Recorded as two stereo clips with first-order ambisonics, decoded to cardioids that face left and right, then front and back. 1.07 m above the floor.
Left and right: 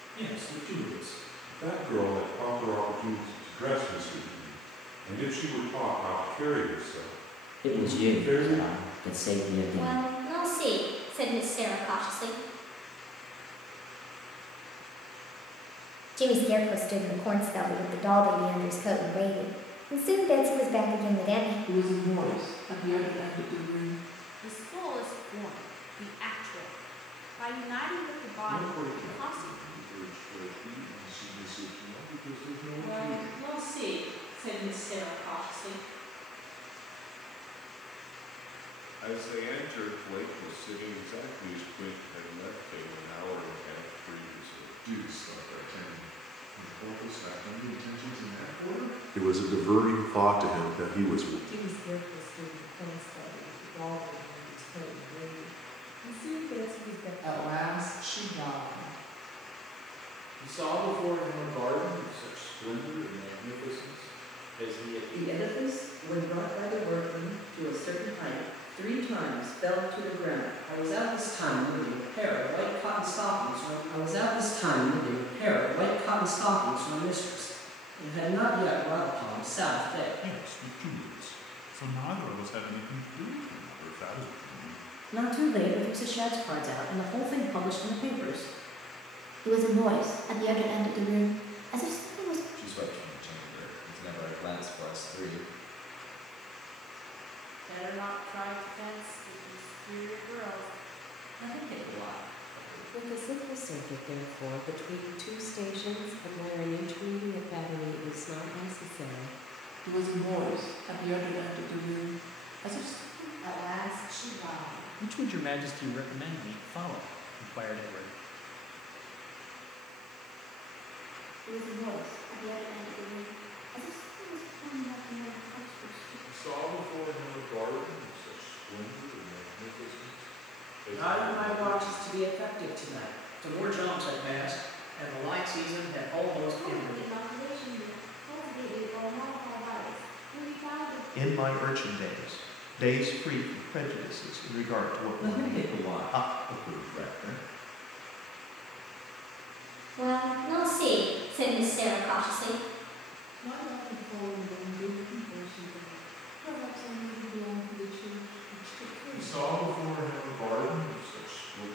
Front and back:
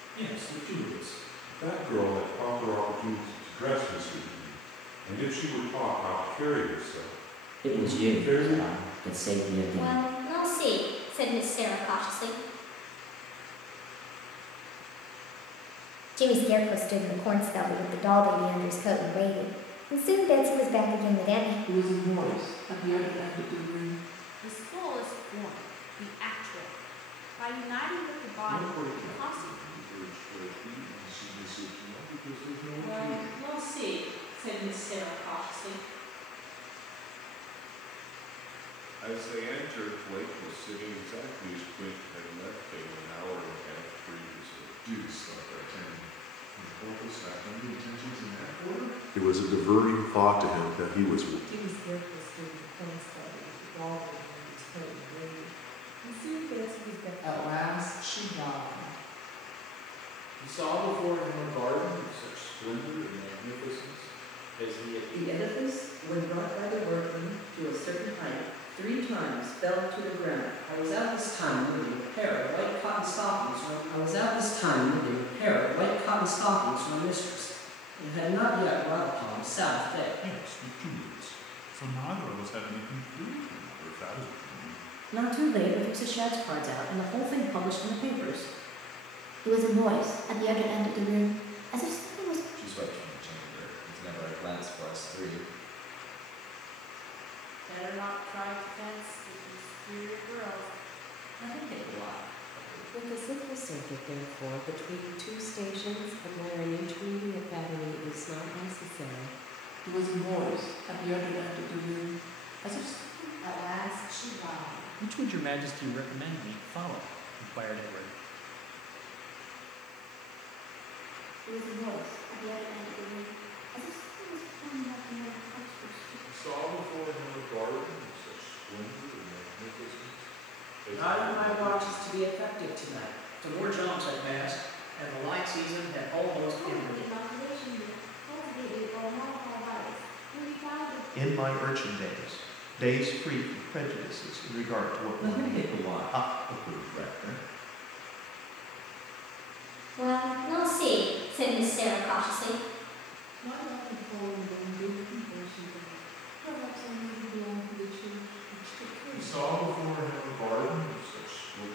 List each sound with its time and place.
0.1 s a man speaking: 140° right, 2.5 m
1.5 s a man speaking: 30° right, 1.6 m
7.6 s a man speaking: 110° left, 1.0 m
9.8 s a woman speaking: 20° right, 1.1 m
16.2 s a woman speaking: 10° left, 0.8 m
21.7 s a woman speaking: 155° right, 1.1 m
24.4 s a woman speaking: 20° left, 0.9 m
28.5 s a man speaking: 165° right, 1.6 m
32.8 s a woman speaking: 130° right, 2.5 m
39.0 s a man speaking: 110° left, 1.0 m
44.5 s a man speaking: 100° right, 1.2 m
49.1 s a man speaking: 20° right, 0.8 m
51.5 s a woman speaking: 160° left, 1.2 m
57.2 s a woman speaking: 45° right, 1.8 m
60.4 s a man speaking: 30° right, 1.3 m
65.1 s a woman speaking: 145° right, 2 m
70.7 s a man speaking: 145° right, 1.6 m
73.9 s a man speaking: 25° right, 2.5 m
80.2 s a man speaking: 70° left, 0.7 m
85.1 s a woman speaking: 165° right, 1.2 m
89.5 s a woman speaking: 135° right, 1.1 m
92.6 s a man speaking: 115° left, 1.2 m
97.7 s a woman speaking: 125° right, 1.2 m
101.4 s a man speaking: 105° right, 1.5 m
102.9 s a woman speaking: 65° left, 0.7 m
109.8 s a woman speaking: 75° right, 1.2 m
113.4 s a woman speaking: 30° right, 2.5 m
115.0 s a man speaking: 150° left, 0.6 m
121.5 s a woman speaking: 150° right, 2 m
126.2 s a man speaking: 140° left, 1.3 m
130.9 s a woman speaking: 25° right, 2.5 m
133.4 s a man speaking: 150° right, 1.6 m
136.6 s a woman speaking: 45° right, 1.5 m
141.2 s a man speaking: 80° left, 0.8 m
145.2 s a man speaking: 150° left, 0.9 m
150.0 s a woman speaking: 80° right, 2 m
153.4 s a woman speaking: 165° left, 1.3 m
159.1 s a man speaking: 155° right, 2.5 m